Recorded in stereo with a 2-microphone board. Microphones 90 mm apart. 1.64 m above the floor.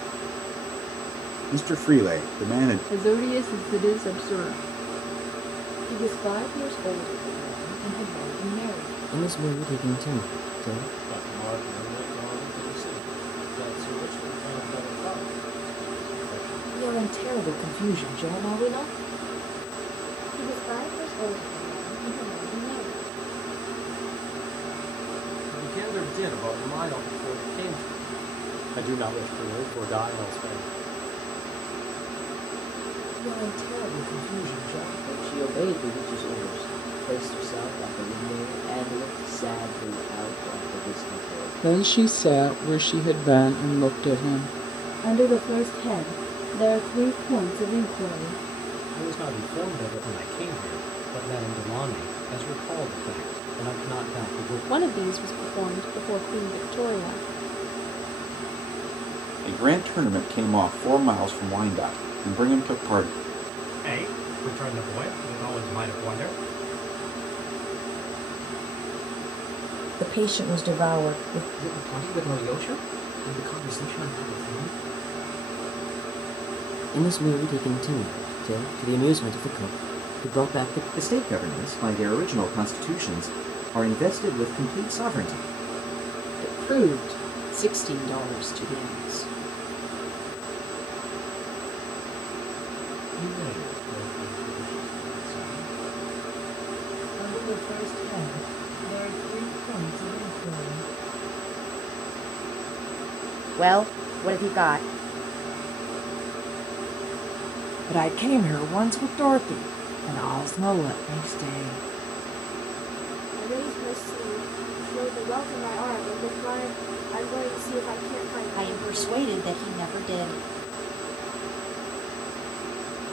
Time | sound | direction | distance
1.5 | a man speaking | 35° right (ahead or behind) | 0.7 m
2.9 | a woman speaking | 30° left (ahead or behind) | 0.5 m
5.9 | a woman speaking | 80° left | 2.0 m
9.1 | a man speaking | 50° left (ahead or behind) | 0.5 m
11.1 | a man speaking | 55° left (ahead or behind) | 2.5 m
16.8 | a woman speaking | 75° left (ahead or behind) | 1.2 m
20.4 | a woman speaking | 80° left | 2 m
25.5 | a man speaking | 25° right (ahead or behind) | 1.8 m
28.8 | a man speaking | 45° right (ahead or behind) | 0.9 m
33.2 | a woman speaking | 50° left (ahead or behind) | 2 m
35.1 | a man speaking | 30° left (ahead or behind) | 0.9 m
41.6 | a woman speaking | 55° left (ahead or behind) | 0.6 m
45.0 | a woman speaking | 85° left | 2.5 m
48.9 | a man speaking | 10° left (ahead or behind) | 1.3 m
54.7 | a woman speaking | 65° left (ahead or behind) | 0.5 m
59.5 | a man speaking | 80° right | 1.2 m
63.8 | a man speaking | 20° right (ahead or behind) | 2 m
70.0 | a woman speaking | 60° right (ahead or behind) | 1.0 m
71.6 | a man speaking | 50° left (ahead or behind) | 3.5 m
76.9 | a man speaking | 50° left (ahead or behind) | 0.8 m
81.0 | a man speaking | 25° right (ahead or behind) | 1.4 m
86.4 | a woman speaking | 80° left | 1.8 m
93.2 | a man speaking | 35° left (ahead or behind) | 1.9 m
97.2 | a woman speaking | 65° left (ahead or behind) | 4 m
103.6 | a woman speaking | 30° right (ahead or behind) | 0.6 m
107.9 | a woman speaking | 25° left (ahead or behind) | 0.8 m
113.4 | a woman speaking | 45° left (ahead or behind) | 2.5 m
118.5 | a woman speaking | 75° right (ahead or behind) | 1.6 m